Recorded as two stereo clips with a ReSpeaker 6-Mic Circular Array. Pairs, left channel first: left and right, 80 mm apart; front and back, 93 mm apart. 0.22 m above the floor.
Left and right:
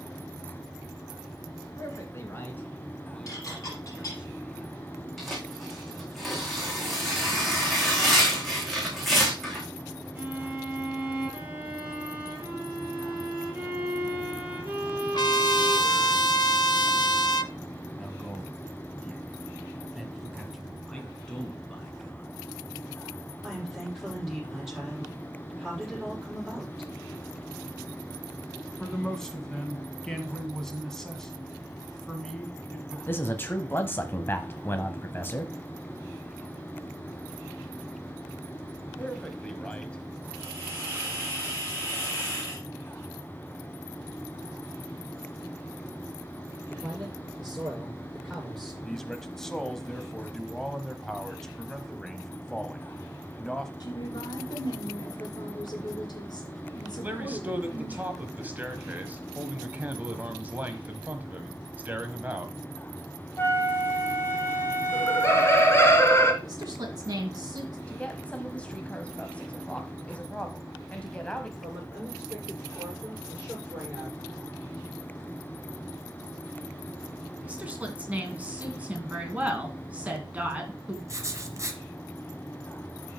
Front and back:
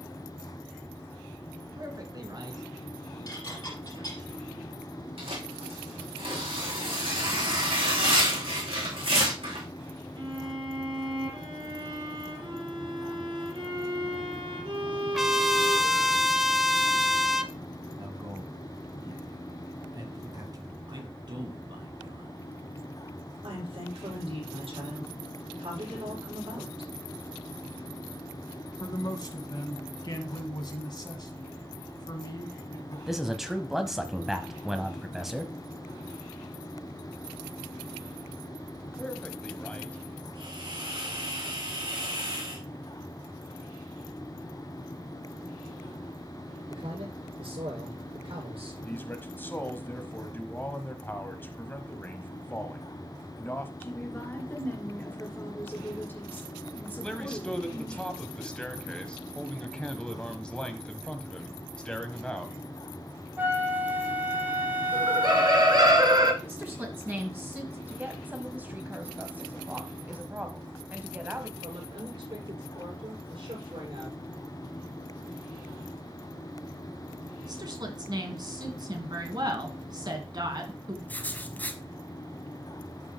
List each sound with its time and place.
1.8 s a man speaking: 140° left, 3 m; by 4.3 s 160° right, 2 m
3.3 s dishes clattering: 40° left, 4.5 m
5.2 s tearing paper: straight behind, 5.5 m
10.2 s a violin: 155° right, 3 m
15.1 s a trumpet: 90° left, 0.7 m
18.0 s a man speaking: straight behind, 1.6 m
20.9 s a man speaking: 170° left, 2 m
23.4 s a woman speaking: 175° right, 8 m
28.8 s a man speaking: 10° left, 2 m
33.1 s a man speaking: 95° left, 1.0 m
39.0 s a man speaking: 45° left, 1.4 m
40.4 s a hiss: 155° right, 8 m
46.7 s a man speaking: 175° right, 8 m
48.8 s a man speaking: 15° left, 1.2 m
53.8 s a woman speaking: 65° left, 3 m
57.0 s a man speaking: 65° right, 1.4 m
63.4 s a flute: 125° left, 1.6 m
64.9 s laughter: 145° left, 3.5 m
66.4 s a woman speaking: 120° right, 2.5 m
67.9 s a woman speaking: 140° left, 1.3 m
71.6 s a woman speaking: 165° right, 8 m
77.4 s a woman speaking: 160° right, 2.5 m
81.1 s writing: 65° right, 1.2 m